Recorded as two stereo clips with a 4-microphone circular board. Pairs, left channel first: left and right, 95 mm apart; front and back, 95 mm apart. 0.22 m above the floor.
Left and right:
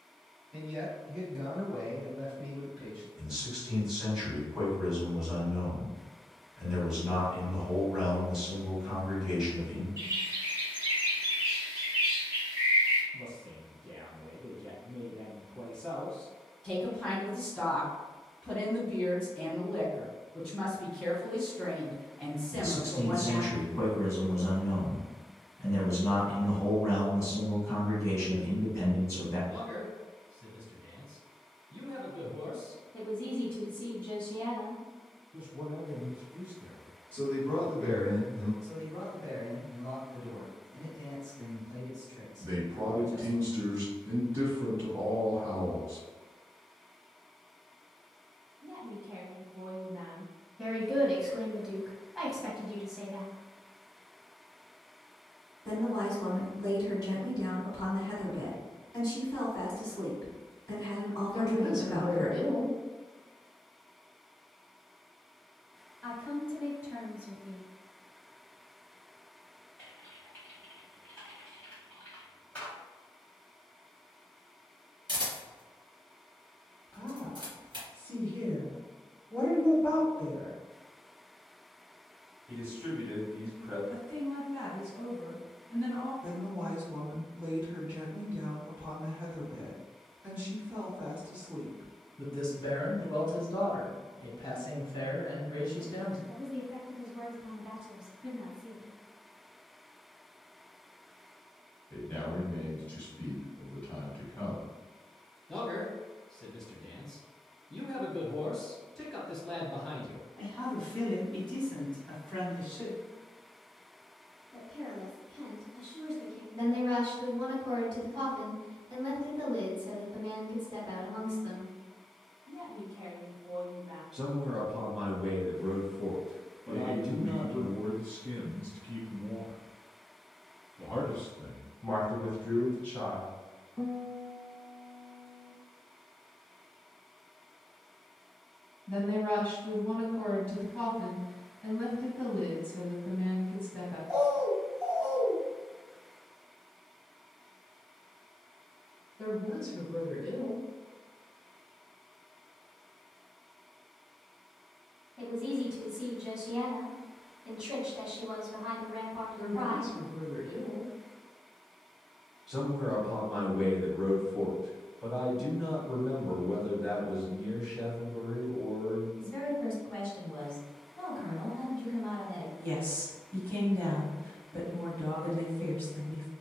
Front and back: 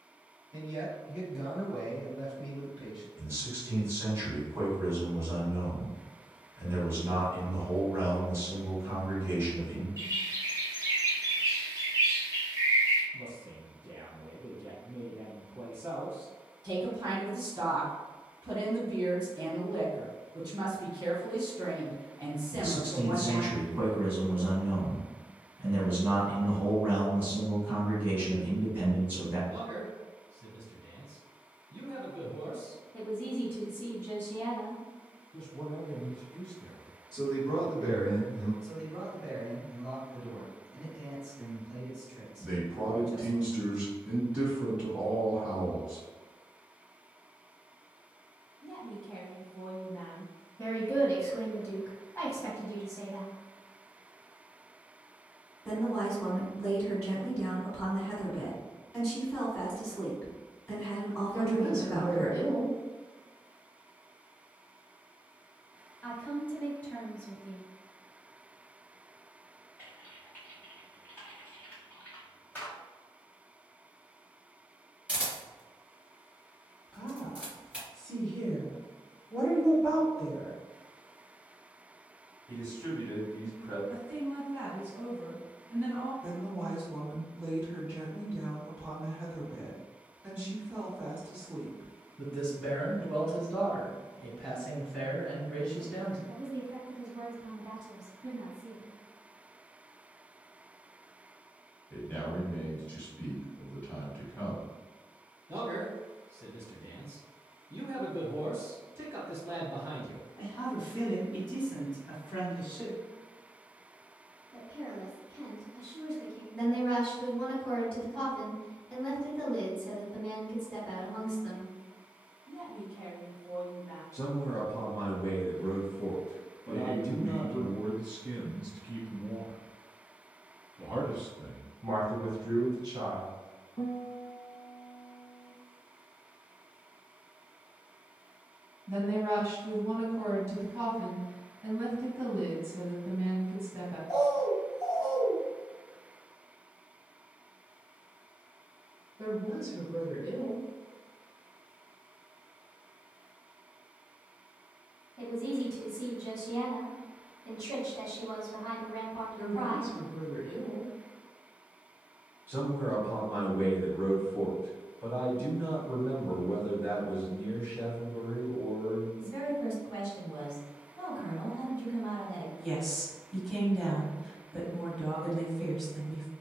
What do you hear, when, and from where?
0.5 s a man speaking: 160° right, 1.3 m; by 3.1 s 10° left, 1.6 m
3.2 s a man speaking: 170° right, 1.5 m
10.0 s a bird: 140° right, 1.2 m
13.1 s a man speaking: 160° left, 1.0 m
16.6 s a woman speaking: straight behind, 1.4 m
22.5 s a man speaking: 120° left, 1.4 m
29.5 s a man speaking: 140° right, 2.0 m
32.9 s a woman speaking: 35° left, 1.1 m
35.3 s a man speaking: 60° right, 1.0 m
37.1 s a man speaking: 20° left, 1.6 m
38.6 s a man speaking: 85° left, 1.7 m
42.4 s a man speaking: 115° right, 1.1 m
48.6 s a woman speaking: 85° right, 1.1 m
50.6 s a woman speaking: 10° right, 1.1 m
55.6 s a woman speaking: 70° left, 1.6 m
61.3 s a woman speaking: 170° right, 1.7 m
66.0 s a woman speaking: 50° right, 1.1 m
69.8 s typing on a keyboard: 45° left, 1.6 m
75.1 s a camera shutter: 105° right, 1.5 m
76.9 s a woman speaking: 70° left, 1.2 m
82.5 s a man speaking: 155° right, 1.7 m
83.9 s a woman speaking: 130° left, 1.3 m
86.2 s a woman speaking: 135° right, 1.4 m
92.2 s a man speaking: 75° left, 1.7 m
96.3 s a woman speaking: 165° right, 2.0 m
101.9 s a man speaking: 50° left, 1.2 m
105.5 s a man speaking: 170° left, 1.1 m
110.4 s a man speaking: 15° left, 1.9 m
114.5 s a woman speaking: 175° left, 1.8 m
116.5 s a woman speaking: 90° right, 1.9 m
122.5 s a woman speaking: 70° right, 1.3 m
124.1 s a man speaking: 10° right, 1.1 m
126.7 s a man speaking: 130° left, 1.0 m
131.8 s a man speaking: 165° left, 1.2 m
133.8 s a guitar: straight ahead, 0.8 m
138.9 s a woman speaking: 150° left, 1.4 m
144.1 s a bird: 20° right, 1.0 m
149.2 s a woman speaking: 170° left, 1.2 m
155.2 s a woman speaking: 10° right, 1.4 m
159.4 s a woman speaking: 55° left, 1.3 m
162.5 s a man speaking: 170° right, 1.2 m
169.2 s a woman speaking: 15° left, 1.8 m
172.6 s a woman speaking: 90° left, 1.0 m